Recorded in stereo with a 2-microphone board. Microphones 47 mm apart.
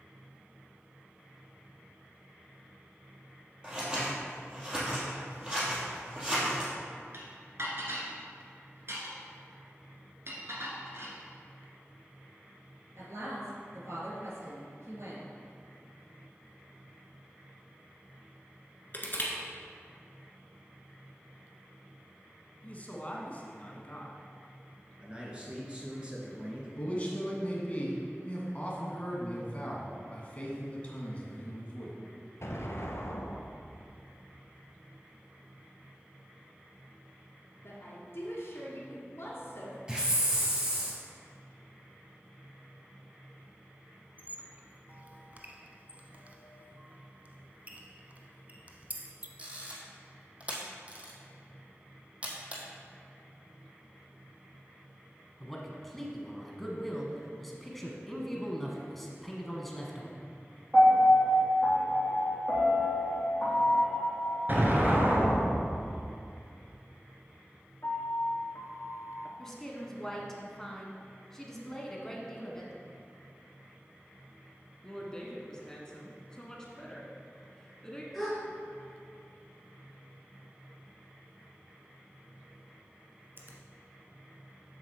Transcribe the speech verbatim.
At last, the father pressed him. He went. He's so obviously not a god. A night of sleep soon set the brain. Foolish though it may be, you have often heard me avow my faith in the tongues of the human voice. But I do assure you it was so. What completely won my goodwill was a picture of enviable loveliness painted on his left arm. Her skin was white and fine. She displayed a great deal of it. Lord David was handsome, so much better. The day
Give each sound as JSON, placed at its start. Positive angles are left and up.
{"t": 3.6, "sound": "scissors", "side_deg": -20, "distance_m": 3.0}
{"t": 7.1, "sound": "dishes clattering", "side_deg": -60, "distance_m": 1.6}
{"t": 13.0, "sound": "a woman speaking", "side_deg": -60, "distance_m": 2.5}
{"t": 18.9, "sound": "crushing", "side_deg": 40, "distance_m": 1.5}
{"t": 22.6, "sound": "a man speaking", "side_deg": 30, "distance_m": 1.2}
{"t": 25.0, "sound": "a man speaking", "side_deg": -20, "distance_m": 1.9}
{"t": 26.8, "sound": "a man speaking", "side_deg": 30, "distance_m": 1.7}
{"t": 32.4, "sound": "an explosion", "side_deg": 70, "distance_m": 0.9}
{"t": 37.6, "sound": "a woman speaking", "side_deg": 50, "distance_m": 1.5}
{"t": 39.9, "sound": "a hiss", "side_deg": -15, "distance_m": 1.9}
{"t": 44.2, "sound": "a squeak", "side_deg": -35, "distance_m": 0.6}
{"t": 49.4, "sound": "a camera shutter", "side_deg": -25, "distance_m": 1.6}
{"t": 55.4, "sound": "a man speaking", "side_deg": 5, "distance_m": 1.2}
{"t": 60.7, "sound": "a piano", "side_deg": -10, "distance_m": 3.0}
{"t": 64.5, "sound": "an explosion", "side_deg": -40, "distance_m": 1.4}
{"t": 67.8, "sound": "a piano", "side_deg": 40, "distance_m": 0.9}
{"t": 69.4, "sound": "a woman speaking", "side_deg": 10, "distance_m": 1.4}
{"t": 74.8, "sound": "a woman speaking", "side_deg": 15, "distance_m": 1.5}
{"t": 78.1, "sound": "a gasp", "side_deg": 5, "distance_m": 3.0}
{"t": 83.4, "sound": "a finger snap", "side_deg": -50, "distance_m": 1.2}